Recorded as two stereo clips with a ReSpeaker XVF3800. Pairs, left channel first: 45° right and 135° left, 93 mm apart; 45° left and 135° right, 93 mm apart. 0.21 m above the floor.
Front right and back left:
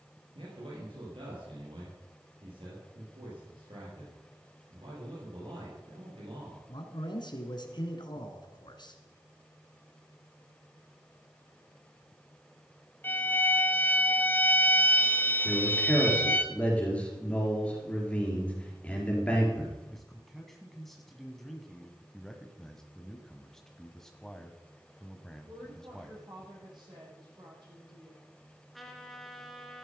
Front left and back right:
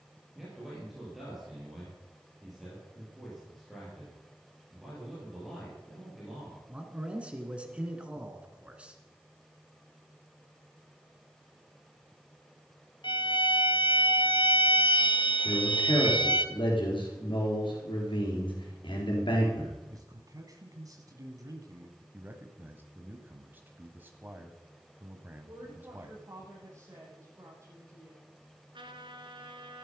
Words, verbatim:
You have to wait until it does, anyway, he said, his voice distracted. By the look of the light, it won't be long. Montmorency was in it all, of course. There were terraces, ledges, knolls, ravines, and embankments. As Kirkpatrick insisted in drinking, he recognized the newcomers to be the squire, Colonel Brand, and his wife. What your father has said has brought you here.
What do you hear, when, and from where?
0.3 s a man speaking: 135° left, 5.5 m
6.7 s a man speaking: 60° right, 2 m
13.0 s a violin: 25° left, 0.9 m
15.4 s a man speaking: 30° left, 4.5 m
19.9 s a man speaking: 130° right, 1.6 m
22.1 s a man speaking: 120° right, 1.2 m
25.5 s a woman speaking: 170° left, 7.5 m
28.7 s a trumpet: 135° right, 2.0 m